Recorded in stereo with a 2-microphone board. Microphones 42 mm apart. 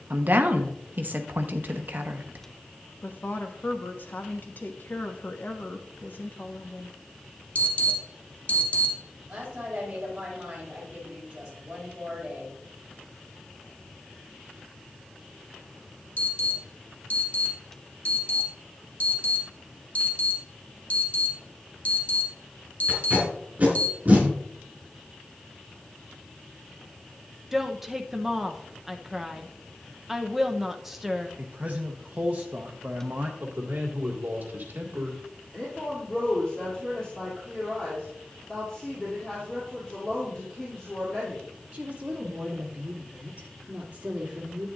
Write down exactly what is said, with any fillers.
"Come down," he said, pointing to the cataract. The thought of Herbert's having to take care of her ever was intolerable. Last night I made up my mind I'd give you just one more day. "Don't take them off," I cried. "I will not stir." A present of Colstock by a mind of the man who had lost his temper. And if on rose thou turnest thy clear eyes, thou'lt see that it has reference alone to kings who are many. She was little more than a beauty, Kate, not silly from youth.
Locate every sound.
0.1 s a woman speaking: 50° right (ahead or behind), 1.0 m
3.0 s a woman speaking: 50° left (ahead or behind), 1.1 m
7.5 s an alarm: 45° left (ahead or behind), 1.4 m
9.3 s a woman speaking: 20° right (ahead or behind), 5 m
16.2 s an alarm: 40° left (ahead or behind), 1.5 m
22.9 s tape being pulled: 40° right (ahead or behind), 5.5 m
27.5 s a woman speaking: 5° right (ahead or behind), 0.7 m
31.4 s a man speaking: 35° right (ahead or behind), 0.8 m
33.4 s a man speaking: 55° right (ahead or behind), 1.9 m
35.5 s a woman speaking: 20° left (ahead or behind), 2.5 m
41.7 s a woman speaking: 35° right (ahead or behind), 2.5 m